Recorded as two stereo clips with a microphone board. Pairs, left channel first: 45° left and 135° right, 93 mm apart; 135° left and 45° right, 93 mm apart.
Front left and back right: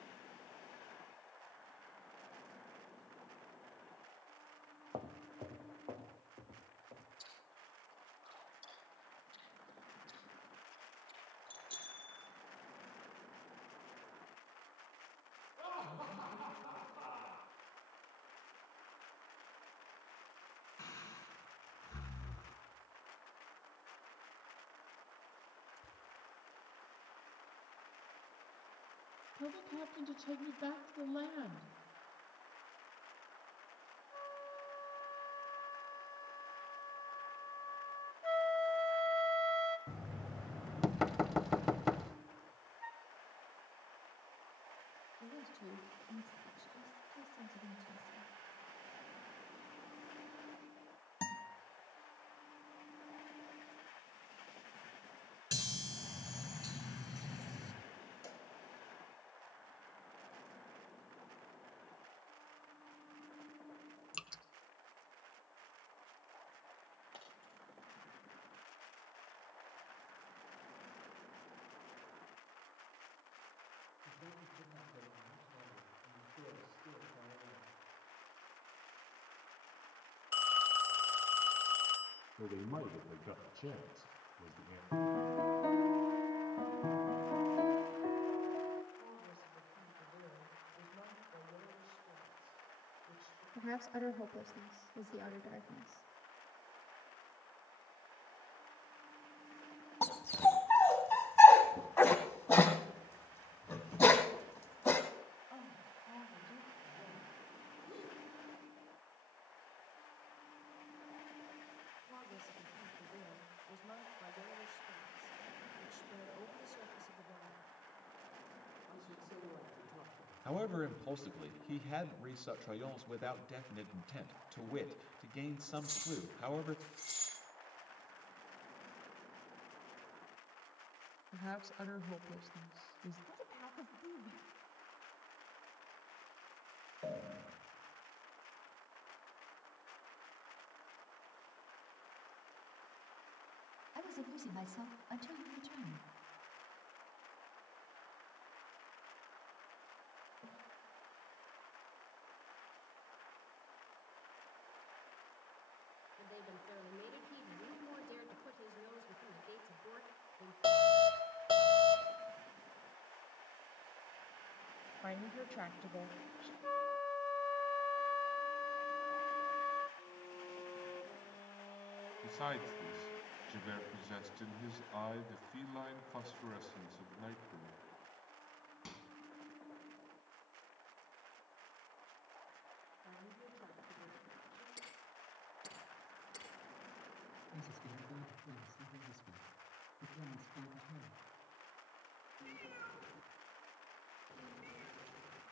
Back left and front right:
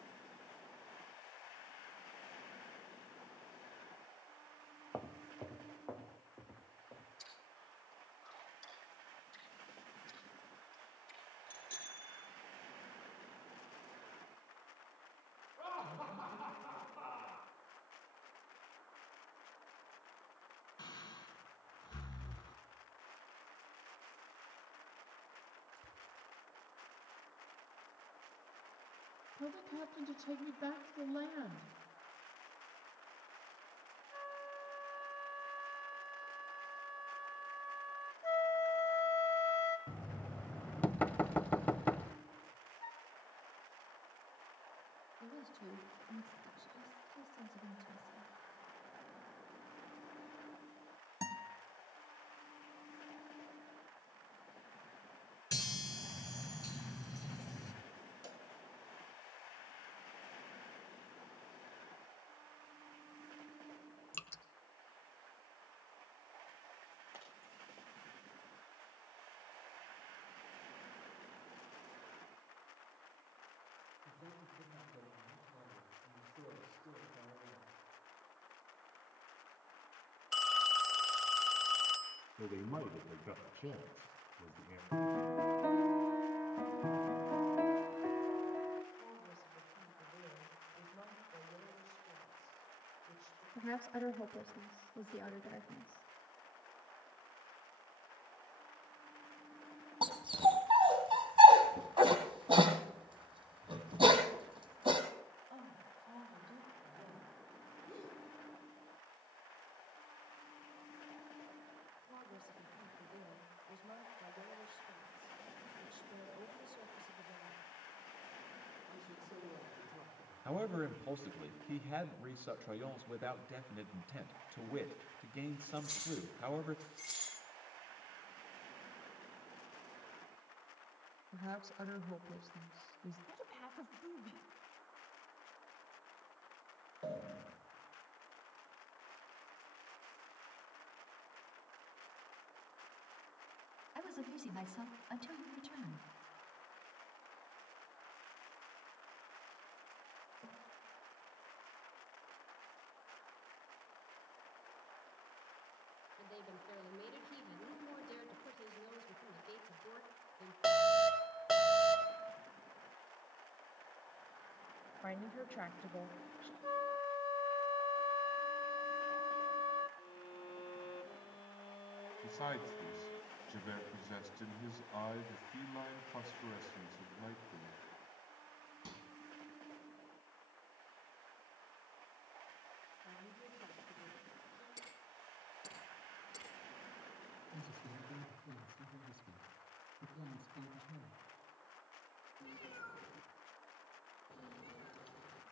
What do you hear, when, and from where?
4.9 s footsteps: 150° right, 1.6 m; by 7.0 s 130° right, 3.5 m
7.2 s chewing: 140° right, 8.5 m
11.5 s a bicycle bell: 155° right, 5 m
15.6 s laughter: 120° right, 9.5 m
20.8 s breathing: 95° left, 0.6 m
25.8 s tearing paper: 75° left, 1.4 m
29.4 s a woman speaking: 100° right, 3.5 m
34.1 s a flute: 35° left, 1.7 m
38.2 s a flute: 115° left, 1.4 m
39.9 s knocking: 145° left, 0.6 m
42.8 s a flute: 150° left, 1.1 m
45.2 s a woman speaking: 90° right, 5 m
51.2 s a guitar: 10° right, 1.2 m
55.5 s a chime: 175° right, 3.5 m
58.2 s a cowbell: 10° right, 1.0 m
64.1 s dripping: 160° left, 0.6 m
67.1 s a dropped coin: 110° right, 6.5 m
74.0 s a man speaking: 95° right, 9.5 m
80.3 s a phone ringing: 130° right, 0.7 m
82.4 s a man speaking: 105° right, 1.9 m
84.9 s a piano: 100° right, 1.5 m
88.9 s a woman speaking: 150° right, 9.5 m
93.5 s a woman speaking: 160° right, 1.6 m
100.0 s a dog barking: 30° right, 2.5 m
105.5 s a woman speaking: 55° right, 7.5 m
107.9 s a gasp: 150° right, 8 m
112.0 s a woman speaking: 45° right, 3 m
118.9 s a man speaking: 95° right, 10 m
120.5 s a man speaking: 70° right, 0.9 m
125.8 s keys jangling: 130° right, 8 m
131.3 s a woman speaking: 45° right, 1.4 m
133.3 s a woman speaking: 45° left, 1.2 m
137.0 s a pop: 85° right, 7 m
143.9 s a woman speaking: 125° right, 2 m
150.4 s a snare drum: 130° right, 6 m
156.2 s a woman speaking: 165° left, 2.5 m
160.6 s an alarm: 130° right, 3 m
165.0 s a woman speaking: 100° left, 1.0 m
166.6 s a flute: 40° right, 1.5 m
170.0 s a violin: 110° left, 1.4 m
172.2 s a man speaking: 145° left, 1.7 m
178.8 s a microwave: 50° right, 1.5 m
183.0 s a woman speaking: 100° right, 6.5 m
184.8 s hammering: 95° right, 9 m
187.5 s a woman speaking: 45° right, 5.5 m
192.4 s a cat meowing: 155° left, 1.9 m